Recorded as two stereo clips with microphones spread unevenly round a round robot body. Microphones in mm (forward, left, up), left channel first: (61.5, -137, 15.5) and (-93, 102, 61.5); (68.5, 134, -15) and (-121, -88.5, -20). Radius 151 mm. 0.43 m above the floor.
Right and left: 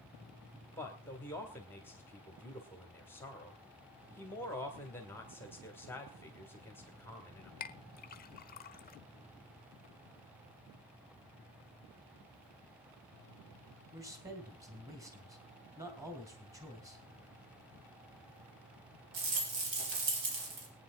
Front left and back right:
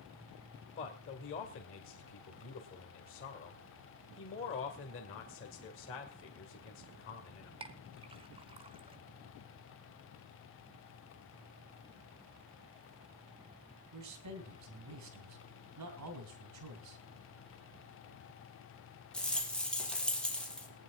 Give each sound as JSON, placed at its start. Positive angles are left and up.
{"t": 0.8, "sound": "a man speaking", "azimuth_deg": 15, "distance_m": 1.9}
{"t": 7.6, "sound": "a clink", "azimuth_deg": -65, "distance_m": 0.7}
{"t": 13.9, "sound": "a man speaking", "azimuth_deg": -155, "distance_m": 2.5}
{"t": 19.1, "sound": "a rattle", "azimuth_deg": 135, "distance_m": 3.5}